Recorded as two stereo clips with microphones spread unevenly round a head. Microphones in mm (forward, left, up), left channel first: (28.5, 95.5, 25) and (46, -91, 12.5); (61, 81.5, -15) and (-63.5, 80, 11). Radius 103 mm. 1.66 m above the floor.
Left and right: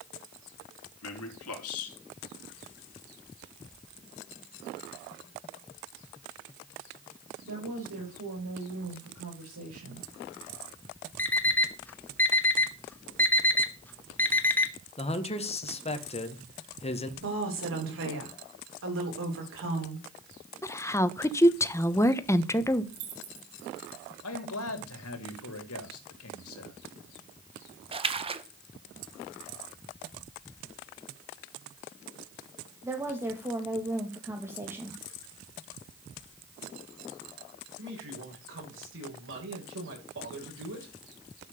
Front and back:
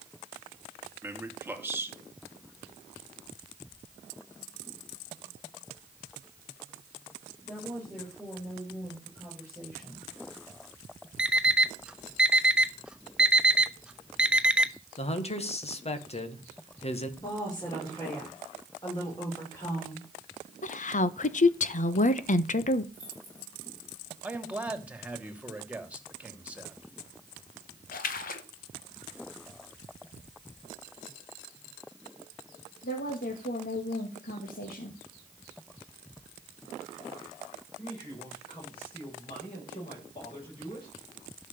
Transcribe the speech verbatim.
Memory Plus. There was therefore no room for conversation. The hunters suspected his... In- oh, said Andrea, a little overcome. But how could you tell where it entered a... I am glad to have you for a guest, the king said. There was therefore no room for conversation. Dimitri won't come steal money and kill my father to do it.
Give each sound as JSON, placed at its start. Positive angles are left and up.
{"t": 1.0, "sound": "a man speaking", "azimuth_deg": 110, "distance_m": 3.5}
{"t": 7.4, "sound": "a woman speaking", "azimuth_deg": -105, "distance_m": 7.0}
{"t": 11.2, "sound": "an alarm clock", "azimuth_deg": 150, "distance_m": 1.0}
{"t": 15.0, "sound": "a man speaking", "azimuth_deg": 35, "distance_m": 1.9}
{"t": 17.2, "sound": "a woman speaking", "azimuth_deg": -75, "distance_m": 7.0}
{"t": 20.6, "sound": "a woman speaking", "azimuth_deg": 20, "distance_m": 1.2}
{"t": 22.9, "sound": "keys jangling", "azimuth_deg": -95, "distance_m": 4.0}
{"t": 24.2, "sound": "a man speaking", "azimuth_deg": 105, "distance_m": 3.0}
{"t": 27.9, "sound": "a splash", "azimuth_deg": -25, "distance_m": 1.2}
{"t": 32.8, "sound": "a woman speaking", "azimuth_deg": -5, "distance_m": 2.5}
{"t": 37.8, "sound": "a man speaking", "azimuth_deg": -70, "distance_m": 8.0}